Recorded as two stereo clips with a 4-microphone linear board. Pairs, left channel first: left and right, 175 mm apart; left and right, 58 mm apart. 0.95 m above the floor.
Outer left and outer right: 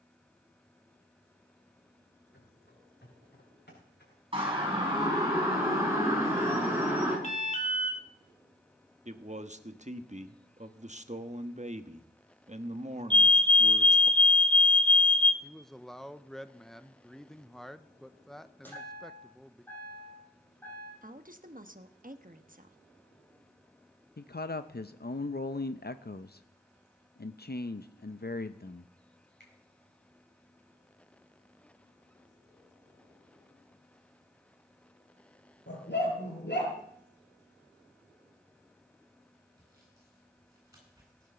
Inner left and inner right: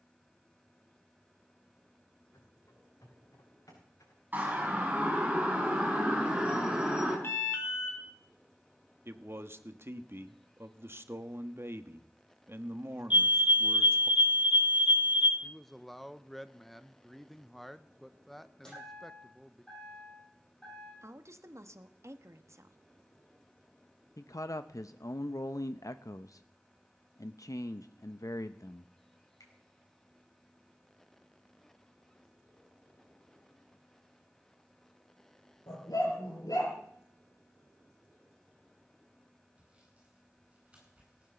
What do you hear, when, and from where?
2.3 s running footsteps: 75° left (ahead or behind), 5 m; by 5.2 s 80° left, 6.5 m
4.3 s a siren: 30° right (ahead or behind), 6.5 m; by 7.1 s 10° right (ahead or behind), 9 m
7.2 s an alarm: 40° left (ahead or behind), 2.5 m
9.1 s a man speaking: 45° right (ahead or behind), 1.1 m
13.1 s a fire alarm: 25° right (ahead or behind), 1.3 m
15.4 s a man speaking: 5° left (ahead or behind), 0.6 m
18.6 s a chime: 10° left (ahead or behind), 7.5 m
21.0 s a woman speaking: 50° right (ahead or behind), 1.1 m
24.2 s a man speaking: 65° left (ahead or behind), 0.6 m
29.4 s a finger snap: 75° left (ahead or behind), 4.5 m
35.7 s a dog barking: 80° left, 5 m
39.6 s sawing: 20° right (ahead or behind), 9.5 m